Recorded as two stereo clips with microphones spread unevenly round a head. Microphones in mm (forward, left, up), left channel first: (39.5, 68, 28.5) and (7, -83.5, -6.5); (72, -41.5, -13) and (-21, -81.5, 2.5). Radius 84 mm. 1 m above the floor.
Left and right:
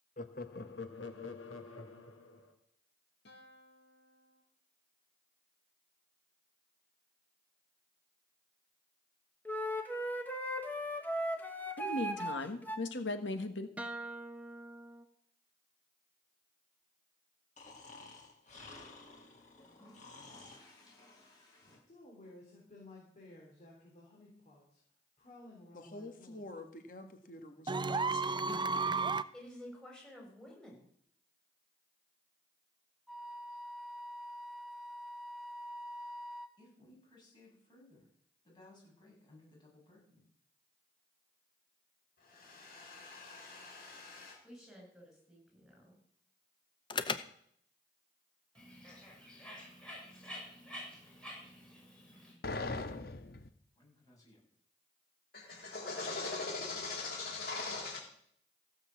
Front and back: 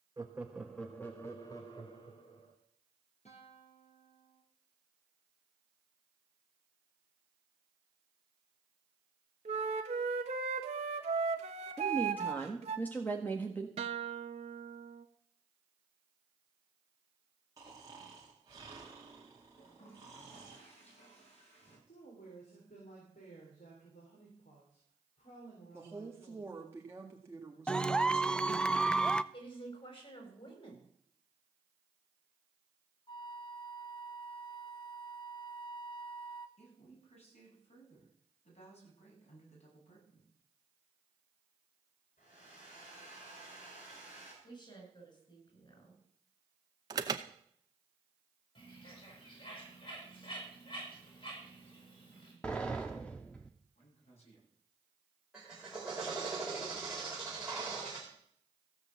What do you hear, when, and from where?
0.2 s laughter: 130° left, 1.0 m; by 2.5 s 85° left, 2.5 m
3.2 s a guitar: 75° left, 4 m
9.4 s a flute: 165° left, 1.1 m
11.8 s a woman speaking: 100° left, 1.5 m
13.8 s a guitar: 170° left, 0.7 m
17.6 s snoring: 130° left, 2.5 m
19.6 s a toilet flushing: 10° left, 6.5 m
21.9 s a woman speaking: 30° left, 4 m
25.7 s a woman speaking: 125° left, 1.8 m
27.7 s a clap: 55° right, 0.6 m
29.3 s a woman speaking: 10° right, 5.5 m
33.1 s a flute: 15° right, 1.5 m
36.6 s a woman speaking: 15° left, 8 m
42.2 s a hair dryer: 50° left, 5.5 m
44.4 s a woman speaking: 15° right, 7.5 m
46.9 s an alarm: 145° left, 0.7 m
48.5 s a bird: 10° right, 6 m
52.4 s a sliding door: 110° left, 0.9 m
53.8 s a man speaking: 10° left, 9.5 m
55.3 s a drill: 115° left, 3.5 m